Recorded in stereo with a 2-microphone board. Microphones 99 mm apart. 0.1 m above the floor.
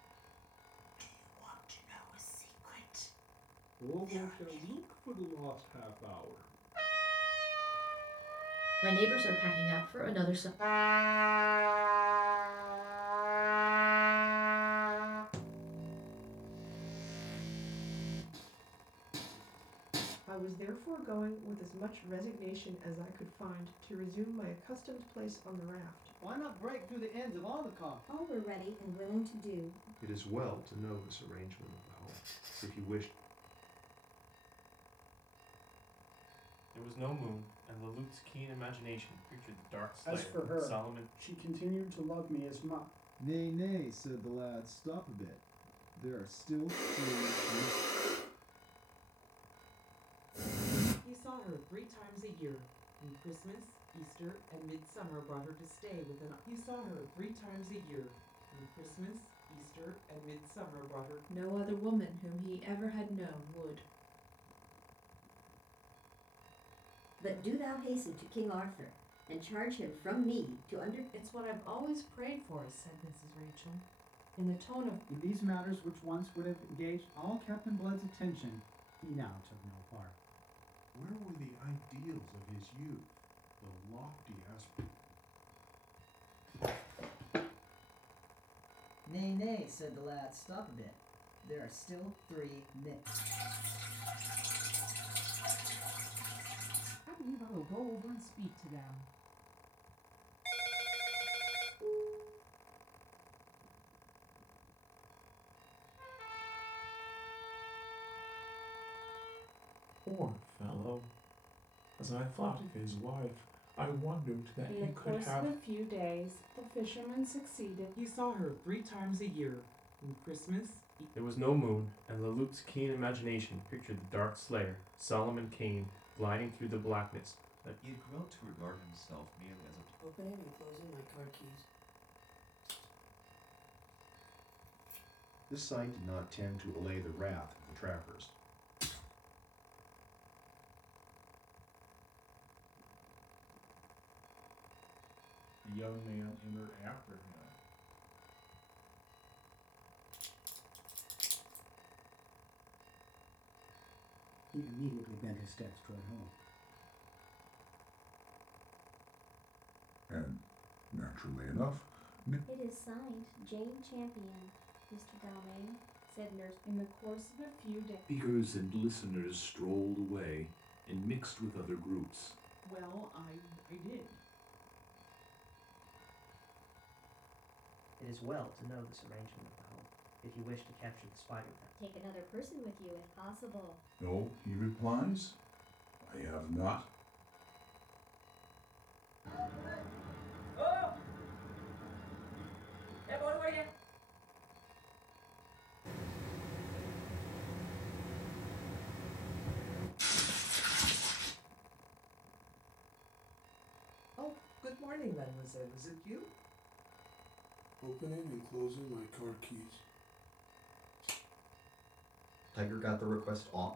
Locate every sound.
1.0 s whispering: 10° left (ahead or behind), 2.0 m
3.8 s a man speaking: 35° left (ahead or behind), 1.2 m
6.7 s a trumpet: 30° right (ahead or behind), 1.9 m
8.8 s a woman speaking: 5° right (ahead or behind), 1.1 m
10.6 s a trumpet: 35° left (ahead or behind), 1.4 m
15.3 s a microwave: 15° right (ahead or behind), 1.2 m
18.3 s a rattle: 40° right (ahead or behind), 0.9 m
20.3 s a woman speaking: 35° right (ahead or behind), 1.9 m
26.2 s a man speaking: 20° right (ahead or behind), 1.5 m
28.1 s a woman speaking: 25° left (ahead or behind), 1.7 m
30.0 s a man speaking: 15° right (ahead or behind), 1.2 m
32.1 s a squeak: 20° right (ahead or behind), 1.3 m
36.7 s a man speaking: 5° left (ahead or behind), 1.9 m
40.0 s a man speaking: 25° right (ahead or behind), 1.9 m
43.2 s a man speaking: 30° right (ahead or behind), 1.3 m
46.7 s breathing: 35° left (ahead or behind), 0.7 m
51.0 s a woman speaking: 10° right (ahead or behind), 1.1 m
56.5 s a woman speaking: 15° left (ahead or behind), 1.6 m
61.3 s a woman speaking: 5° left (ahead or behind), 1.6 m
67.2 s a woman speaking: 20° right (ahead or behind), 1.2 m
71.1 s a woman speaking: 30° right (ahead or behind), 1.2 m
75.1 s a man speaking: 20° left (ahead or behind), 1.1 m
80.9 s a man speaking: 10° right (ahead or behind), 1.3 m
84.8 s a thud: 25° right (ahead or behind), 0.7 m
86.7 s footsteps: 15° left (ahead or behind), 0.6 m
89.1 s a man speaking: 25° left (ahead or behind), 1.7 m
93.0 s dripping: 20° left (ahead or behind), 2 m
97.1 s a woman speaking: 30° right (ahead or behind), 1.3 m
100.5 s a ringtone: 10° left (ahead or behind), 0.7 m
101.8 s a piano: 55° right (ahead or behind), 0.7 m
106.0 s a trumpet: 20° right (ahead or behind), 1.8 m
110.1 s a woman speaking: 25° right (ahead or behind), 1.5 m
114.7 s a woman speaking: 15° right (ahead or behind), 1.9 m
118.0 s a woman speaking: 15° right (ahead or behind), 1.2 m
121.2 s a man speaking: 25° left (ahead or behind), 1.3 m
127.8 s a man speaking: centre (ahead or behind), 2 m
130.0 s keys jangling: 35° left (ahead or behind), 0.9 m
135.5 s a man speaking: 5° right (ahead or behind), 1.6 m
138.8 s a splash: 45° left (ahead or behind), 1.2 m
145.6 s a man speaking: 15° left (ahead or behind), 1.5 m
147.9 s whispering: 5° right (ahead or behind), 2.5 m
150.1 s a crack: 55° left (ahead or behind), 1.2 m
154.5 s a man speaking: 25° left (ahead or behind), 1.1 m
160.1 s a man speaking: 5° right (ahead or behind), 1.3 m
162.5 s a woman speaking: 10° left (ahead or behind), 1.5 m
166.7 s a woman speaking: 5° left (ahead or behind), 1.8 m
168.1 s a man speaking: 20° right (ahead or behind), 1.6 m
172.6 s a woman speaking: 20° right (ahead or behind), 1.9 m
178.0 s a man speaking: 15° left (ahead or behind), 2 m
181.8 s a woman speaking: 35° left (ahead or behind), 1.9 m
184.0 s a man speaking: 35° left (ahead or behind), 1.6 m
189.2 s a shout: 20° left (ahead or behind), 1.6 m
195.8 s a hiss: 30° left (ahead or behind), 1.4 m
200.0 s crumpling: 35° left (ahead or behind), 1.4 m
204.2 s a woman speaking: 15° right (ahead or behind), 1.6 m
207.8 s keys jangling: 45° left (ahead or behind), 1.6 m
212.5 s a man speaking: 15° right (ahead or behind), 1.4 m